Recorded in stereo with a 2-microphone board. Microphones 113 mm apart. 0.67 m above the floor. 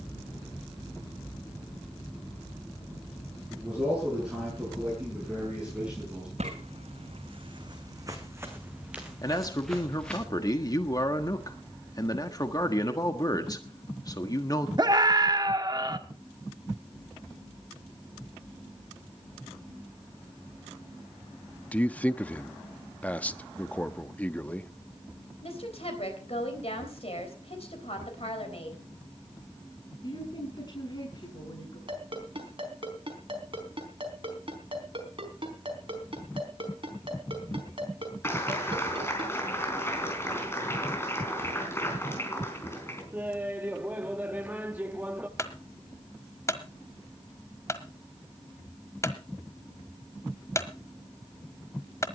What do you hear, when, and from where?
3.5 s a man speaking: 5° right (ahead or behind), 8.5 m; by 6.3 s 10° right (ahead or behind), 6 m
6.4 s footsteps: 70° right (ahead or behind), 3.5 m; by 10.2 s 10° left (ahead or behind), 4.5 m
9.2 s a man speaking: 35° left (ahead or behind), 1.4 m
14.8 s a scream: 35° right (ahead or behind), 1.1 m
21.7 s a man speaking: 15° left (ahead or behind), 0.7 m
25.4 s a woman speaking: 60° left (ahead or behind), 3.5 m
30.0 s a woman speaking: 40° left (ahead or behind), 7 m
31.9 s a ringtone: 50° right (ahead or behind), 4 m
38.2 s a clap: 20° left (ahead or behind), 4.5 m
43.1 s laughter: 15° right (ahead or behind), 0.8 m
45.4 s a clunk: 25° left (ahead or behind), 1.3 m